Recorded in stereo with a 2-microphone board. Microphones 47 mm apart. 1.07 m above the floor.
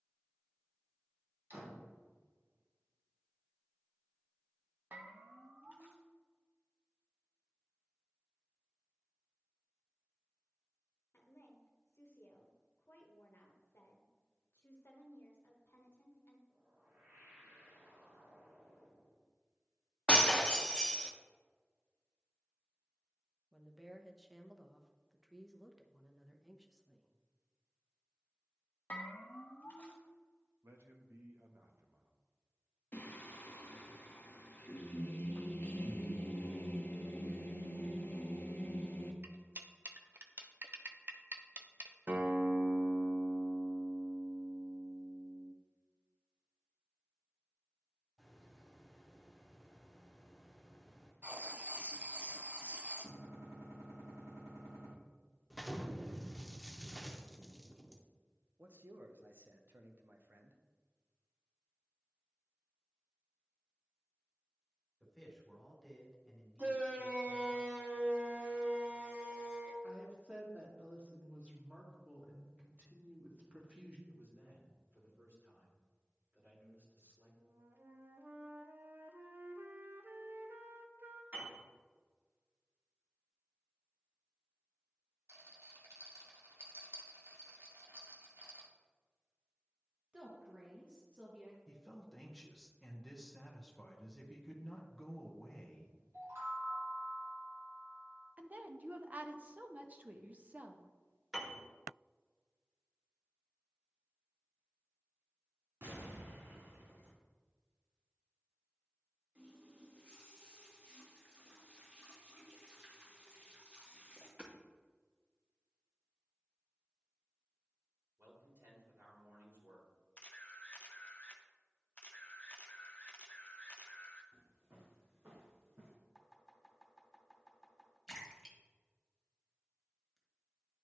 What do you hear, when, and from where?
1.5 s a door slam: 45° right (ahead or behind), 3 m
4.9 s a bell: 40° right (ahead or behind), 1.0 m
11.1 s a woman speaking: 60° left (ahead or behind), 1.1 m
16.5 s a whoosh: 50° right (ahead or behind), 1.8 m
20.1 s breaking glass: 20° left (ahead or behind), 0.5 m
23.5 s a woman speaking: 10° right (ahead or behind), 0.7 m
28.9 s a bell: 35° left (ahead or behind), 1.1 m
30.6 s a man speaking: 65° right (ahead or behind), 1.0 m
32.9 s singing: 40° left (ahead or behind), 0.8 m
39.2 s cutlery clinking: 45° right (ahead or behind), 0.6 m
42.1 s a guitar: 40° right (ahead or behind), 0.6 m
48.2 s a hiss: 5° left (ahead or behind), 2.5 m
51.2 s writing: 35° right (ahead or behind), 0.6 m
53.0 s a gunshot: 75° right (ahead or behind), 2.5 m
55.5 s an explosion: centre (ahead or behind), 0.9 m
58.6 s a man speaking: 55° right (ahead or behind), 0.7 m
65.0 s a man speaking: 5° right (ahead or behind), 2.5 m
66.6 s a shout: 30° right (ahead or behind), 1.5 m
69.8 s a woman speaking: 30° right (ahead or behind), 2 m
74.1 s a man speaking: 65° right (ahead or behind), 3 m
77.4 s a flute: 50° right (ahead or behind), 0.7 m
81.3 s a piano: 45° right (ahead or behind), 3 m
85.3 s a rattle: 70° right (ahead or behind), 1.5 m
90.1 s a woman speaking: 25° right (ahead or behind), 1.1 m
91.7 s a man speaking: 5° left (ahead or behind), 0.9 m
96.1 s a chime: 70° right (ahead or behind), 2.5 m
98.4 s a woman speaking: 35° right (ahead or behind), 0.6 m
101.3 s a piano: 5° right (ahead or behind), 1.2 m
105.8 s an explosion: 60° right (ahead or behind), 3.5 m
109.3 s a running tap: 25° right (ahead or behind), 1.9 m
114.4 s hammering: 25° right (ahead or behind), 2 m
118.2 s a man speaking: 50° right (ahead or behind), 3 m
120.2 s a camera shutter: 30° left (ahead or behind), 0.6 m
124.3 s footsteps: 65° right (ahead or behind), 3 m; by 126.0 s 60° right (ahead or behind), 2 m
126.2 s chopping: centre (ahead or behind), 2.5 m
128.1 s a splash: centre (ahead or behind), 1.8 m